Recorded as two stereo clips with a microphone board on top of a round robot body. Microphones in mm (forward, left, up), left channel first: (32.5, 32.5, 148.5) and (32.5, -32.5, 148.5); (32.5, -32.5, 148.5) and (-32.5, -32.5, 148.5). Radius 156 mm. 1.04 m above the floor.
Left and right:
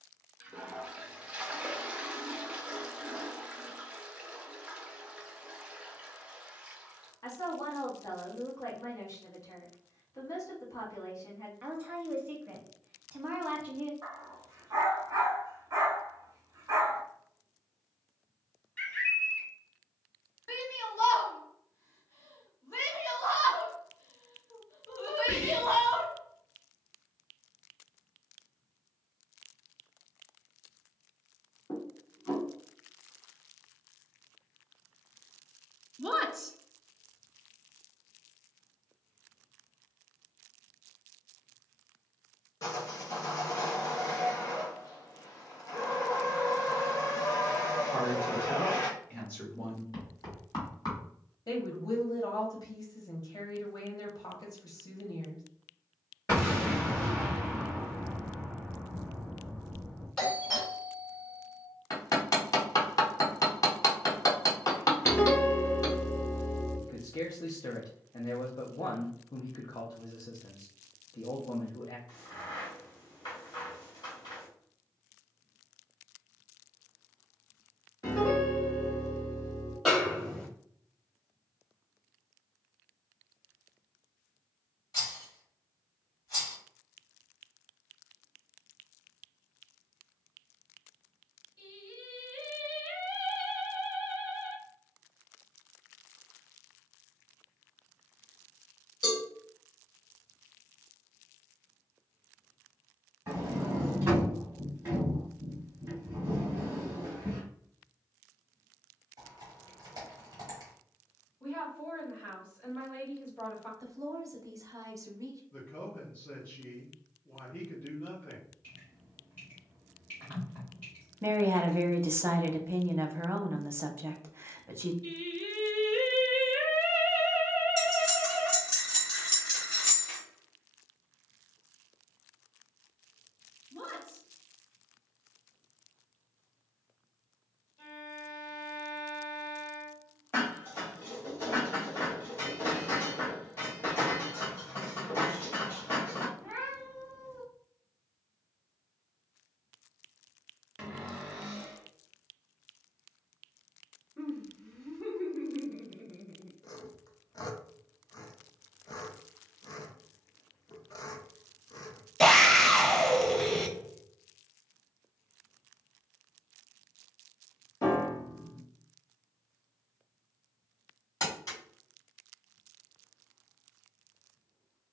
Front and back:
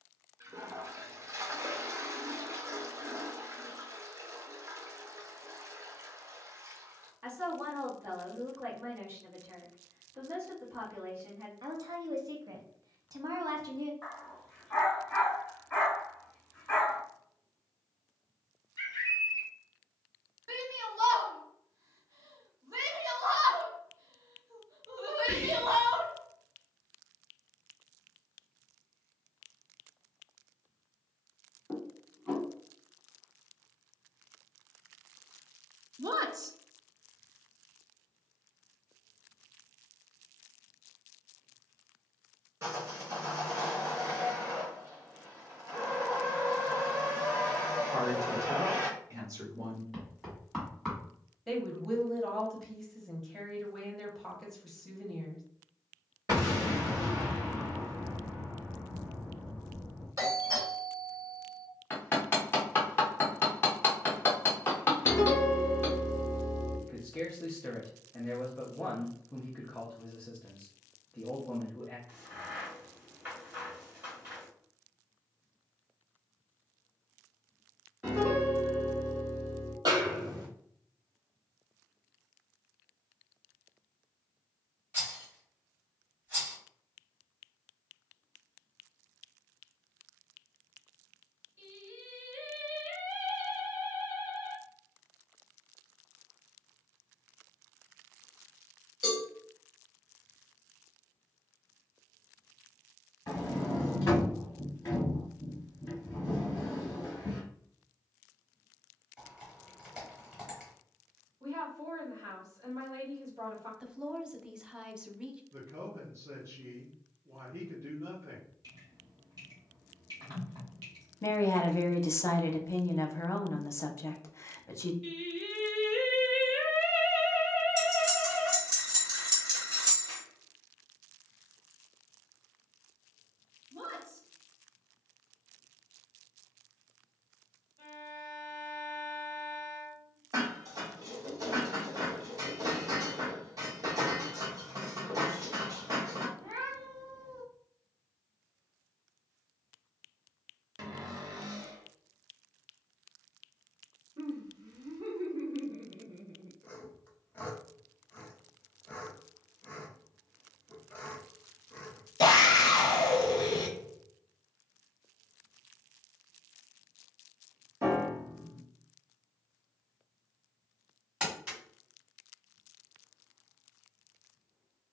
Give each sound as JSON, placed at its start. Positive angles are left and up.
{"t": 0.4, "sound": "a toilet flushing", "azimuth_deg": -155, "distance_m": 0.7}
{"t": 7.2, "sound": "a woman speaking", "azimuth_deg": 125, "distance_m": 1.1}
{"t": 11.6, "sound": "a woman speaking", "azimuth_deg": -155, "distance_m": 0.8}
{"t": 14.0, "sound": "a dog barking", "azimuth_deg": -60, "distance_m": 0.8}
{"t": 18.8, "sound": "a bird", "azimuth_deg": 20, "distance_m": 0.8}
{"t": 20.5, "sound": "a shout", "azimuth_deg": 140, "distance_m": 1.1}
{"t": 25.3, "sound": "whispering", "azimuth_deg": 135, "distance_m": 1.5}
{"t": 31.7, "sound": "dishes clattering", "azimuth_deg": 110, "distance_m": 1.6}
{"t": 36.0, "sound": "a woman speaking", "azimuth_deg": -175, "distance_m": 0.6}
{"t": 42.6, "sound": "sawing", "azimuth_deg": 130, "distance_m": 0.8}
{"t": 47.9, "sound": "a woman speaking", "azimuth_deg": 155, "distance_m": 1.2}
{"t": 49.9, "sound": "knocking", "azimuth_deg": 95, "distance_m": 1.2}
{"t": 51.5, "sound": "a woman speaking", "azimuth_deg": 85, "distance_m": 1.2}
{"t": 56.3, "sound": "an explosion", "azimuth_deg": 145, "distance_m": 1.0}
{"t": 60.2, "sound": "a doorbell", "azimuth_deg": 170, "distance_m": 1.8}
{"t": 61.9, "sound": "hammering", "azimuth_deg": 60, "distance_m": 0.8}
{"t": 65.0, "sound": "a piano", "azimuth_deg": 35, "distance_m": 0.8}
{"t": 66.9, "sound": "a man speaking", "azimuth_deg": 80, "distance_m": 0.5}
{"t": 72.1, "sound": "a crack", "azimuth_deg": 115, "distance_m": 1.6}
{"t": 78.0, "sound": "a piano", "azimuth_deg": 105, "distance_m": 0.8}
{"t": 79.8, "sound": "a snare drum", "azimuth_deg": 175, "distance_m": 1.0}
{"t": 84.9, "sound": "a rattle", "azimuth_deg": 120, "distance_m": 1.6}
{"t": 91.6, "sound": "singing", "azimuth_deg": 115, "distance_m": 1.7}
{"t": 99.0, "sound": "a cowbell", "azimuth_deg": 100, "distance_m": 1.3}
{"t": 103.3, "sound": "a sliding door", "azimuth_deg": -40, "distance_m": 0.8}
{"t": 109.2, "sound": "typing on a keyboard", "azimuth_deg": -95, "distance_m": 0.7}
{"t": 111.4, "sound": "a woman speaking", "azimuth_deg": 150, "distance_m": 1.4}
{"t": 113.8, "sound": "a woman speaking", "azimuth_deg": -100, "distance_m": 0.8}
{"t": 115.5, "sound": "a man speaking", "azimuth_deg": 150, "distance_m": 0.9}
{"t": 118.6, "sound": "dripping", "azimuth_deg": 160, "distance_m": 1.4}
{"t": 121.2, "sound": "a woman speaking", "azimuth_deg": -40, "distance_m": 0.6}
{"t": 125.0, "sound": "singing", "azimuth_deg": -85, "distance_m": 0.5}
{"t": 127.8, "sound": "cutlery clinking", "azimuth_deg": 170, "distance_m": 1.1}
{"t": 133.7, "sound": "a woman speaking", "azimuth_deg": 140, "distance_m": 1.1}
{"t": 137.8, "sound": "a violin", "azimuth_deg": 160, "distance_m": 1.4}
{"t": 140.3, "sound": "dishes clattering", "azimuth_deg": 145, "distance_m": 1.0}
{"t": 146.4, "sound": "a cat meowing", "azimuth_deg": -165, "distance_m": 0.5}
{"t": 150.8, "sound": "a cupboard door", "azimuth_deg": -170, "distance_m": 0.7}
{"t": 154.2, "sound": "laughter", "azimuth_deg": 170, "distance_m": 0.8}
{"t": 156.6, "sound": "sawing", "azimuth_deg": 65, "distance_m": 0.5}
{"t": 162.2, "sound": "a scream", "azimuth_deg": 5, "distance_m": 0.6}
{"t": 167.8, "sound": "a piano", "azimuth_deg": 135, "distance_m": 0.9}
{"t": 171.2, "sound": "crumpling", "azimuth_deg": 110, "distance_m": 1.7}